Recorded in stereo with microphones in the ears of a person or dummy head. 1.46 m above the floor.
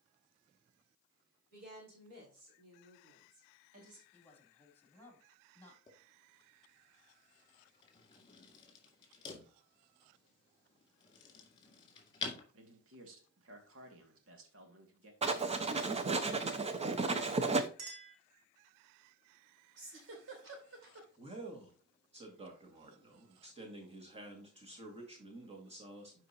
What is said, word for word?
began to miss new movements. And just, he wasn't wholesome, no, not. It pierced pericardium as best Feldman could get. Well, said Doctor Martineau, extending his hand to Sir Richmond on the Salis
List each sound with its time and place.
1.5 s a woman speaking: 55° right (ahead or behind), 4.5 m; by 4.0 s 45° right (ahead or behind), 3 m
4.1 s a woman speaking: 10° left (ahead or behind), 3.5 m
5.9 s a drawer: 25° left (ahead or behind), 2.5 m
12.5 s a man speaking: 75° right (ahead or behind), 2 m
15.2 s writing: 30° right (ahead or behind), 0.6 m
17.8 s a clink: 50° right (ahead or behind), 1.7 m
19.8 s a giggle: 70° right (ahead or behind), 2.5 m
21.2 s a man speaking: 35° right (ahead or behind), 2 m